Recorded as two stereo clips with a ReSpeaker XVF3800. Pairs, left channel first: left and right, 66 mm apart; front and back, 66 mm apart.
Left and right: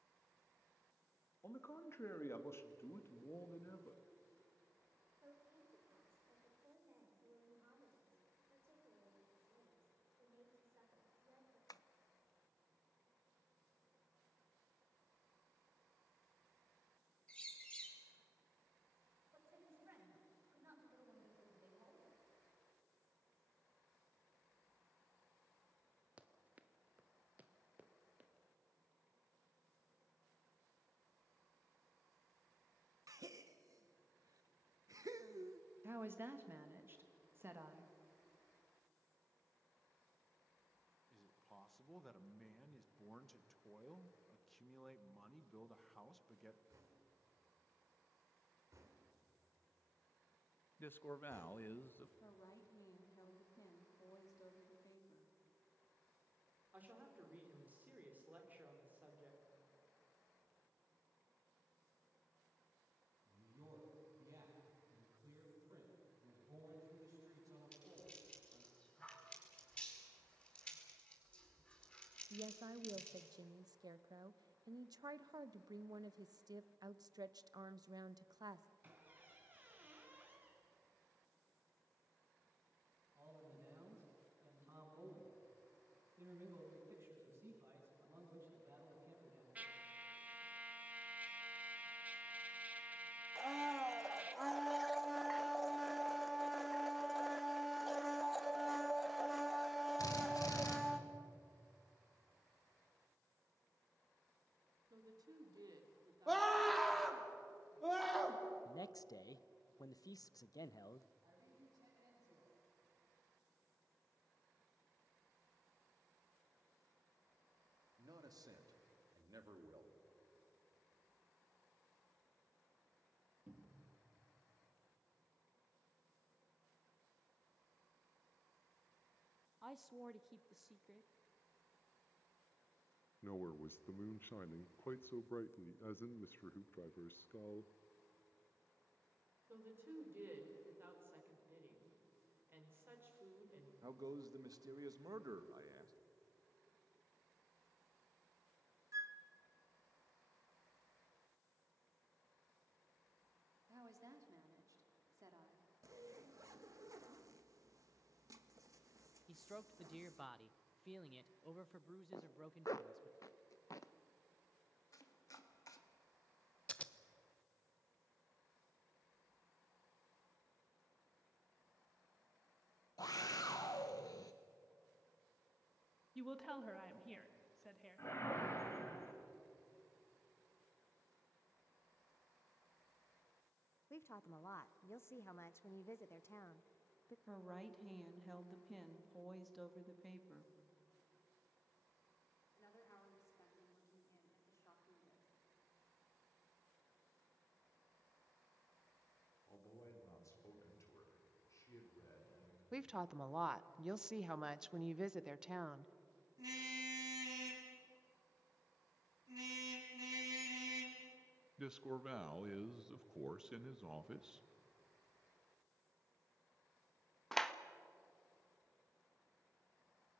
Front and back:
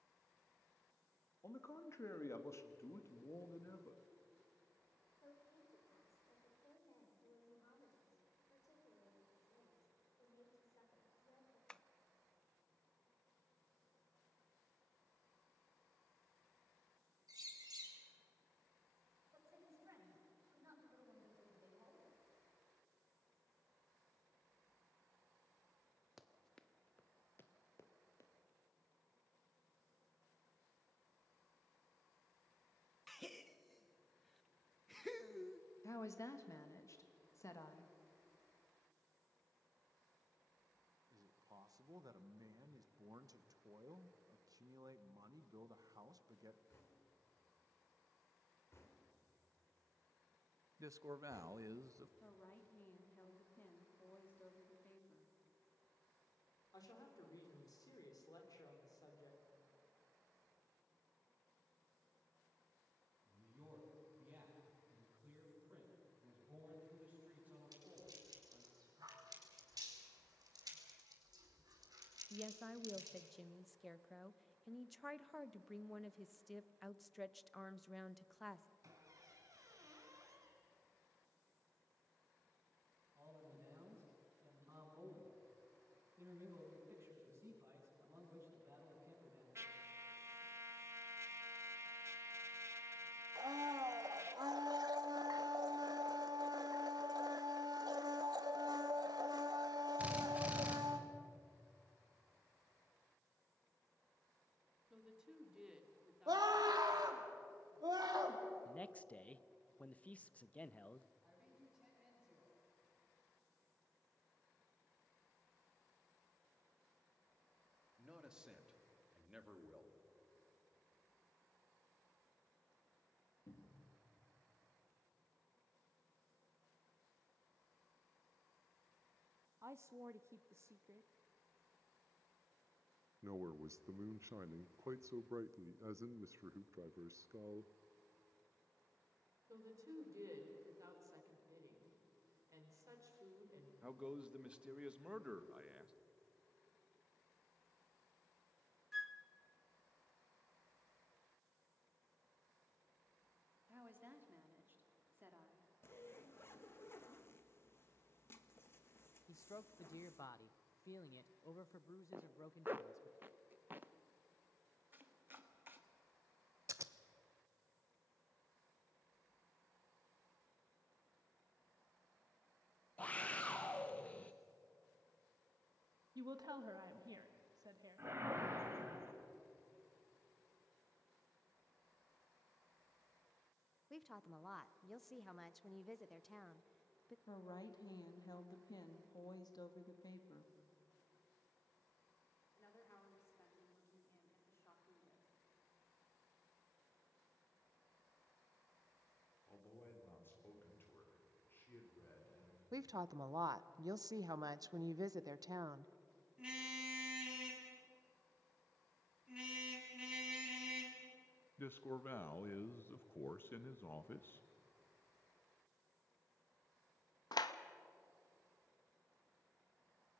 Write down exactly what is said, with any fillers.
On the contrary, I must do it more than ever. So keep the trust and return them during holidays, particularly this Lent, to make the sacrifice regular. But Satan's friend could not go on the third-day holiday. How is that managed? Said I. Is it possible that a man is born to toil, accumulate money, build a house, beget... D'Escorval is... A... Her right hand held the pen poised over the paper. I shall have to read him a serious lecture on this subject. New York, yeah, in clear print, was born through the streets on a pole. Yes, I will, said Jimmy Scarecrow, and he tried hard to bring one of his stiff, outstretched arms round to clasp. All in the downs and Mongolia. Intermingled with pictures from sea fights, among which the Battle of Camperdown. So the two did, without... The next day, when the feast was again held, I read you ten minutes to it. Not a cent, and never will. I swore to keep the secret. Nowhere was the moon shining quite so brightly as in Mister Hoopdriver's skull. So the two did, without second bidding, and such food and... How goes the mysterious murder, I asked. How is that managed? Said I. He stroked the dear body, feeling it over for bruises or broken bones. You will tell her I am here, said Harry. We've taught them a lot. You'll see how much when you visit their town. But her right hand held the pen poised over the paper. Another hour was spent in looking in at the shop windows. Although I had not spoken to her, she had read and... We've taught them a lot. You'll see how much when you visit their town. D'Escorval is, of course, in his office.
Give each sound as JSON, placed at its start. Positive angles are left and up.
{"t": 1.4, "sound": "a man speaking", "azimuth_deg": 40, "distance_m": 1.3}
{"t": 5.2, "sound": "a woman speaking", "azimuth_deg": -35, "distance_m": 4.5}
{"t": 11.7, "sound": "tapping", "azimuth_deg": 75, "distance_m": 0.6}
{"t": 17.3, "sound": "a bird", "azimuth_deg": 165, "distance_m": 4.5}
{"t": 19.3, "sound": "a woman speaking", "azimuth_deg": -140, "distance_m": 8.5}
{"t": 26.2, "sound": "running footsteps", "azimuth_deg": -110, "distance_m": 1.1}
{"t": 33.1, "sound": "a gasp", "azimuth_deg": -90, "distance_m": 1.0}
{"t": 35.8, "sound": "a woman speaking", "azimuth_deg": -35, "distance_m": 1.9}
{"t": 41.1, "sound": "a man speaking", "azimuth_deg": 180, "distance_m": 1.1}
{"t": 46.7, "sound": "knocking", "azimuth_deg": -50, "distance_m": 2.5}
{"t": 50.8, "sound": "a man speaking", "azimuth_deg": 145, "distance_m": 0.6}
{"t": 52.2, "sound": "a woman speaking", "azimuth_deg": 60, "distance_m": 2.5}
{"t": 56.7, "sound": "a woman speaking", "azimuth_deg": -25, "distance_m": 3.0}
{"t": 63.2, "sound": "a man speaking", "azimuth_deg": -120, "distance_m": 8.0}
{"t": 67.7, "sound": "a rattle", "azimuth_deg": 165, "distance_m": 5.0}
{"t": 72.3, "sound": "a woman speaking", "azimuth_deg": -90, "distance_m": 0.7}
{"t": 78.8, "sound": "a squeak", "azimuth_deg": -150, "distance_m": 3.0}
{"t": 83.2, "sound": "a man speaking", "azimuth_deg": -135, "distance_m": 9.0}
{"t": 89.5, "sound": "a trumpet", "azimuth_deg": -145, "distance_m": 1.0}
{"t": 93.3, "sound": "a blender", "azimuth_deg": 180, "distance_m": 1.2}
{"t": 100.0, "sound": "a drill", "azimuth_deg": 115, "distance_m": 2.5}
{"t": 104.9, "sound": "a woman speaking", "azimuth_deg": -100, "distance_m": 2.5}
{"t": 106.3, "sound": "a scream", "azimuth_deg": 180, "distance_m": 3.5}
{"t": 108.7, "sound": "a man speaking", "azimuth_deg": 65, "distance_m": 0.6}
{"t": 111.2, "sound": "a woman speaking", "azimuth_deg": -100, "distance_m": 8.0}
{"t": 118.0, "sound": "a man speaking", "azimuth_deg": -100, "distance_m": 2.5}
{"t": 123.5, "sound": "a cupboard door", "azimuth_deg": -30, "distance_m": 2.5}
{"t": 129.6, "sound": "a woman speaking", "azimuth_deg": -170, "distance_m": 0.5}
{"t": 133.2, "sound": "a man speaking", "azimuth_deg": 145, "distance_m": 0.6}
{"t": 139.5, "sound": "a woman speaking", "azimuth_deg": -145, "distance_m": 4.0}
{"t": 143.8, "sound": "a man speaking", "azimuth_deg": -105, "distance_m": 1.2}
{"t": 148.9, "sound": "a flute", "azimuth_deg": -95, "distance_m": 1.1}
{"t": 153.7, "sound": "a woman speaking", "azimuth_deg": -120, "distance_m": 2.0}
{"t": 155.8, "sound": "a zipper", "azimuth_deg": -55, "distance_m": 1.1}
{"t": 159.3, "sound": "a man speaking", "azimuth_deg": 5, "distance_m": 0.6}
{"t": 162.1, "sound": "a zipper", "azimuth_deg": 120, "distance_m": 0.6}
{"t": 164.9, "sound": "chopping", "azimuth_deg": 120, "distance_m": 1.5}
{"t": 166.7, "sound": "scissors", "azimuth_deg": 155, "distance_m": 0.9}
{"t": 173.0, "sound": "a scream", "azimuth_deg": 65, "distance_m": 0.6}
{"t": 176.2, "sound": "a woman speaking", "azimuth_deg": 175, "distance_m": 1.6}
{"t": 178.0, "sound": "a whoosh", "azimuth_deg": 135, "distance_m": 2.5}
{"t": 183.9, "sound": "a woman speaking", "azimuth_deg": 80, "distance_m": 0.6}
{"t": 187.3, "sound": "a woman speaking", "azimuth_deg": 0, "distance_m": 1.7}
{"t": 192.6, "sound": "a woman speaking", "azimuth_deg": 50, "distance_m": 3.5}
{"t": 199.5, "sound": "a man speaking", "azimuth_deg": 55, "distance_m": 4.5}
{"t": 202.7, "sound": "a woman speaking", "azimuth_deg": -165, "distance_m": 0.6}
{"t": 206.4, "sound": "a car horn", "azimuth_deg": -105, "distance_m": 5.0}
{"t": 211.6, "sound": "a man speaking", "azimuth_deg": -15, "distance_m": 0.7}
{"t": 217.3, "sound": "a clap", "azimuth_deg": 5, "distance_m": 1.1}